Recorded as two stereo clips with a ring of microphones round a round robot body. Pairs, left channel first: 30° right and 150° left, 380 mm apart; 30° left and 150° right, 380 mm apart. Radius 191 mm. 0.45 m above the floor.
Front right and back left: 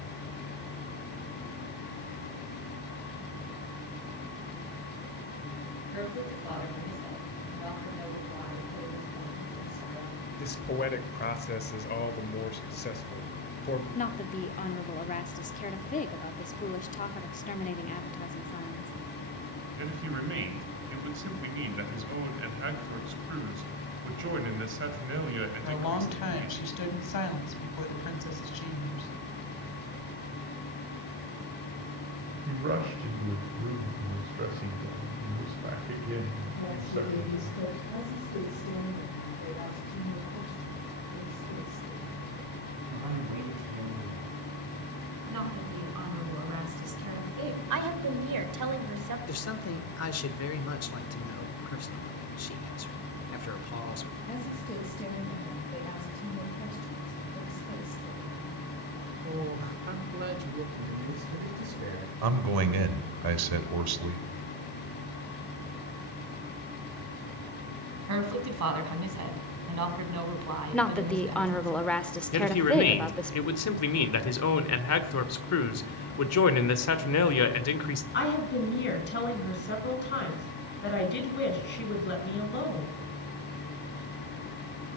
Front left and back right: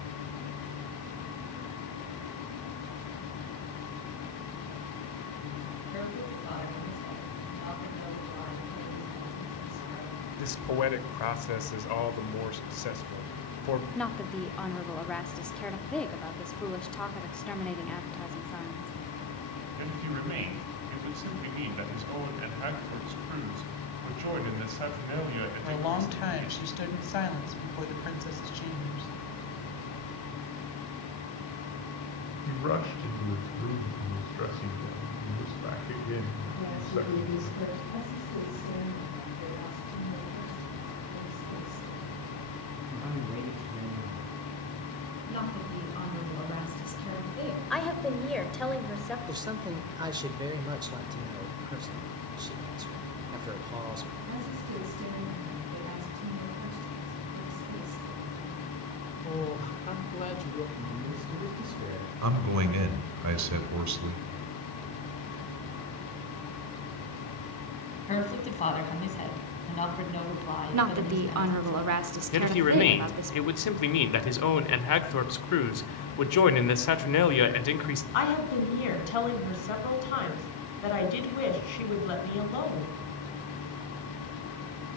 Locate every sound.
5.9 s a woman speaking: 5° right, 9 m
10.4 s a man speaking: 35° left, 1.5 m
13.9 s a woman speaking: 55° right, 1.0 m
19.8 s a man speaking: 155° right, 2.5 m
25.6 s a woman speaking: 10° left, 2.5 m
32.5 s a man speaking: 85° left, 1.7 m
36.6 s a woman speaking: straight ahead, 8.5 m
37.9 s a woman speaking: 10° left, 9.5 m
42.9 s a man speaking: 125° left, 3 m
45.3 s a woman speaking: 105° left, 5 m
47.7 s a woman speaking: 120° left, 2 m
49.3 s a man speaking: 75° right, 1.1 m
54.3 s a woman speaking: 105° right, 3 m
59.2 s a man speaking: 95° left, 1.8 m
60.8 s a man speaking: 135° left, 3.5 m
62.2 s a man speaking: 170° left, 1.9 m
68.1 s a woman speaking: 105° left, 3 m
70.7 s a woman speaking: 115° right, 1.1 m
72.3 s a man speaking: 10° left, 1.5 m
78.1 s a woman speaking: 35° left, 3.5 m